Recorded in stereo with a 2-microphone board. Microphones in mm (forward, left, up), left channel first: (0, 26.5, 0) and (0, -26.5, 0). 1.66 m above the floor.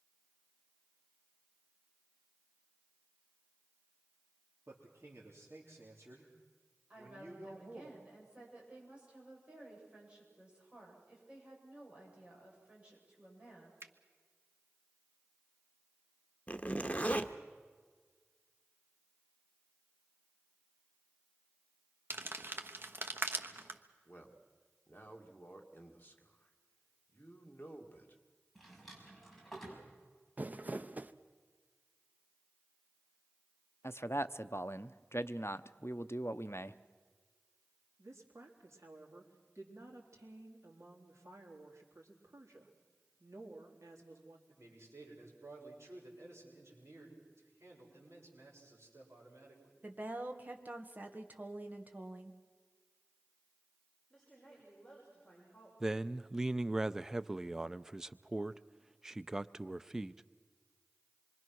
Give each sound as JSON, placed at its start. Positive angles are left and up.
{"t": 4.7, "sound": "a man speaking", "side_deg": -60, "distance_m": 3.0}
{"t": 6.9, "sound": "a woman speaking", "side_deg": -20, "distance_m": 7.5}
{"t": 13.8, "sound": "a finger snap", "side_deg": -55, "distance_m": 0.9}
{"t": 16.5, "sound": "a zipper", "side_deg": 25, "distance_m": 1.0}
{"t": 22.1, "sound": "crumpling", "side_deg": -45, "distance_m": 1.1}
{"t": 24.1, "sound": "a man speaking", "side_deg": 35, "distance_m": 2.5}
{"t": 28.6, "sound": "a drawer", "side_deg": 5, "distance_m": 5.5}
{"t": 30.4, "sound": "crumpling", "side_deg": -30, "distance_m": 0.7}
{"t": 33.8, "sound": "a man speaking", "side_deg": 60, "distance_m": 0.7}
{"t": 38.0, "sound": "a woman speaking", "side_deg": -85, "distance_m": 3.5}
{"t": 44.5, "sound": "a man speaking", "side_deg": -65, "distance_m": 6.5}
{"t": 49.8, "sound": "a woman speaking", "side_deg": -35, "distance_m": 1.8}
{"t": 54.1, "sound": "a woman speaking", "side_deg": 10, "distance_m": 6.0}
{"t": 55.8, "sound": "a man speaking", "side_deg": -10, "distance_m": 0.6}